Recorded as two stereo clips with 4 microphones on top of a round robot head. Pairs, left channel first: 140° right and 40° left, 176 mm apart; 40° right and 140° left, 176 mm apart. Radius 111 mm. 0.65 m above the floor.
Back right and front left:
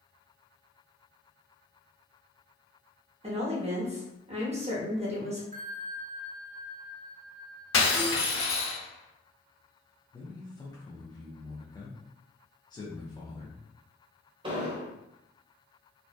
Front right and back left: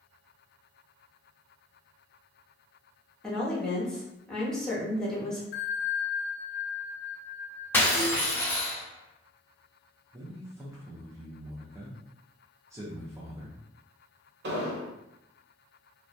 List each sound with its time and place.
3.2 s a woman speaking: 40° left, 1.0 m
5.5 s a bell: 5° right, 0.6 m
7.7 s breaking glass: 120° right, 0.9 m
10.1 s a man speaking: 170° right, 0.7 m
14.4 s an explosion: 105° left, 0.5 m